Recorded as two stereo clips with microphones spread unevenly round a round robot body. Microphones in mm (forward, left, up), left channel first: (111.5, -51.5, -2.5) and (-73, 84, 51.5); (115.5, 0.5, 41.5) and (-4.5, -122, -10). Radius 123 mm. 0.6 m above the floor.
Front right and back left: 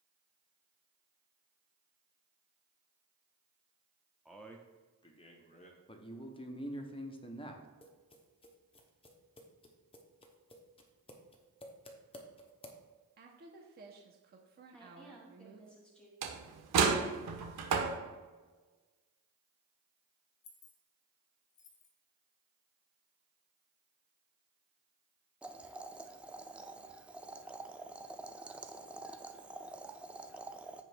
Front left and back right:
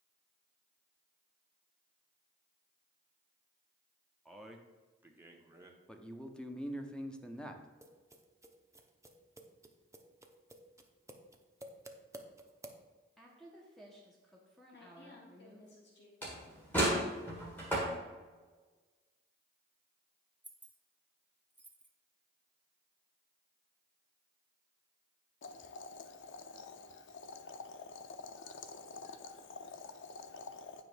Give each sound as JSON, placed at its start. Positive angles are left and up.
{"t": 4.2, "sound": "a man speaking", "azimuth_deg": -90, "distance_m": 1.0}
{"t": 5.9, "sound": "a man speaking", "azimuth_deg": -60, "distance_m": 0.9}
{"t": 7.8, "sound": "tapping", "azimuth_deg": -80, "distance_m": 1.0}
{"t": 13.2, "sound": "a woman speaking", "azimuth_deg": 170, "distance_m": 0.9}
{"t": 14.7, "sound": "a woman speaking", "azimuth_deg": 35, "distance_m": 1.7}
{"t": 16.2, "sound": "a door slam", "azimuth_deg": 135, "distance_m": 1.5}
{"t": 20.4, "sound": "keys jangling", "azimuth_deg": -60, "distance_m": 1.3}
{"t": 25.4, "sound": "boiling", "azimuth_deg": 50, "distance_m": 0.6}